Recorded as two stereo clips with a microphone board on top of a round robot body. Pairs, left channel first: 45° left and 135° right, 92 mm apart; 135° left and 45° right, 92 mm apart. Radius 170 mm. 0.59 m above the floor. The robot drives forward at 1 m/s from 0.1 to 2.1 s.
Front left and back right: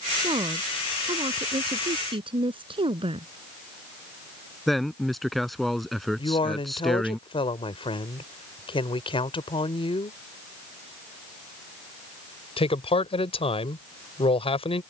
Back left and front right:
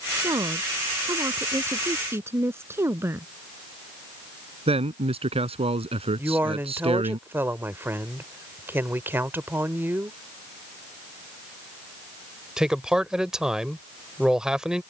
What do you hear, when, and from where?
0.2 s a woman speaking: 95° right; by 3.3 s 110° right
4.7 s a man speaking: 45° right
6.2 s a woman speaking: 20° left
12.6 s a man speaking: 35° left